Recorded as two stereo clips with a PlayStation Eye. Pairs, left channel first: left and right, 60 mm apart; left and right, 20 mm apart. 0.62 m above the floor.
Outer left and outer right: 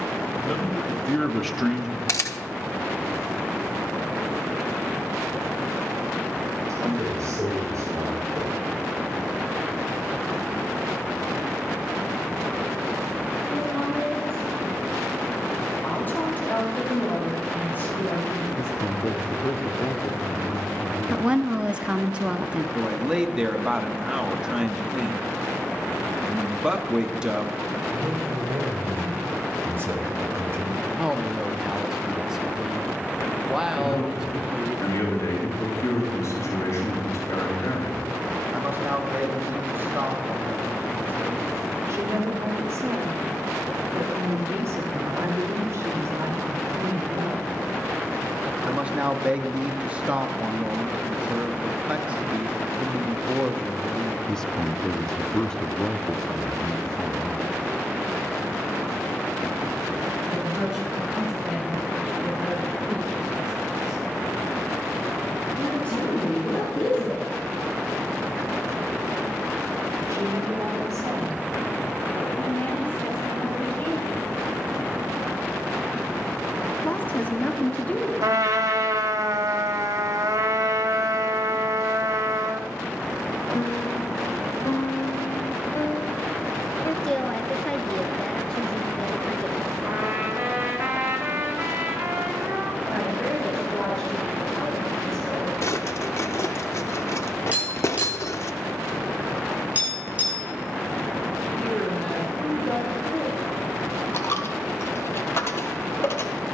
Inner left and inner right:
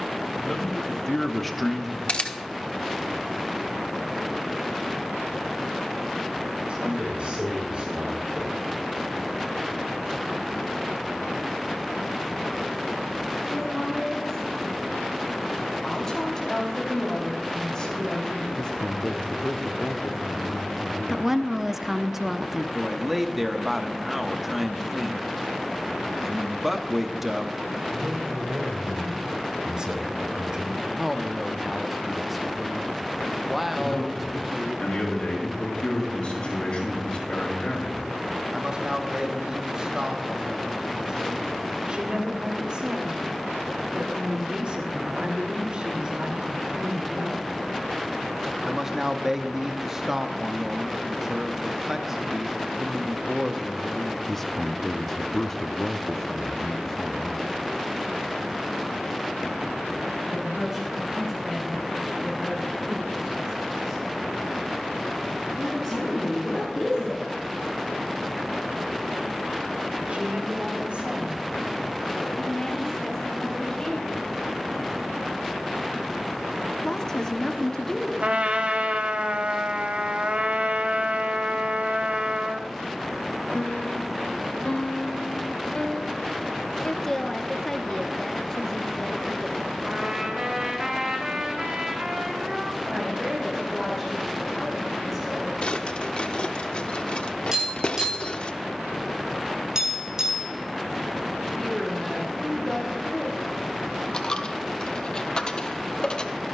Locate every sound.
0.4 s a man speaking: 20° left (ahead or behind), 1.7 m; by 2.0 s 15° right (ahead or behind), 1.2 m
2.1 s a camera shutter: 55° left (ahead or behind), 1.0 m
6.7 s a man speaking: 60° right (ahead or behind), 7 m
13.5 s a woman speaking: 10° left (ahead or behind), 7.5 m
15.8 s a woman speaking: 30° left (ahead or behind), 4.5 m
18.6 s a man speaking: 40° left (ahead or behind), 1.0 m
21.1 s a woman speaking: 20° right (ahead or behind), 0.5 m
22.8 s a man speaking: 15° right (ahead or behind), 0.9 m
27.9 s a man speaking: 45° right (ahead or behind), 2 m
31.0 s a man speaking: 10° right (ahead or behind), 0.7 m
33.8 s a man speaking: 55° left (ahead or behind), 7 m
38.5 s a man speaking: 40° right (ahead or behind), 3 m
41.9 s a woman speaking: 55° right (ahead or behind), 2 m
48.6 s a man speaking: 25° right (ahead or behind), 0.6 m
54.3 s a man speaking: 10° left (ahead or behind), 0.6 m
60.3 s a man speaking: 10° right (ahead or behind), 7 m
65.5 s a woman speaking: 20° left (ahead or behind), 8 m
70.1 s a woman speaking: 70° right (ahead or behind), 3.5 m
72.4 s a woman speaking: 30° left (ahead or behind), 3 m
76.8 s a woman speaking: 30° left (ahead or behind), 1.4 m
78.2 s a trumpet: 75° right (ahead or behind), 0.9 m
83.5 s a piano: 50° left (ahead or behind), 0.6 m
87.0 s a woman speaking: 15° left (ahead or behind), 0.7 m
89.8 s a trumpet: 35° right (ahead or behind), 2.5 m
92.8 s a woman speaking: 10° left (ahead or behind), 4.5 m
95.6 s a drawer: 50° left (ahead or behind), 0.6 m
97.5 s tapping: 25° right (ahead or behind), 7.5 m
101.5 s a woman speaking: 20° left (ahead or behind), 7 m
104.1 s a dropped coin: 45° left (ahead or behind), 0.8 m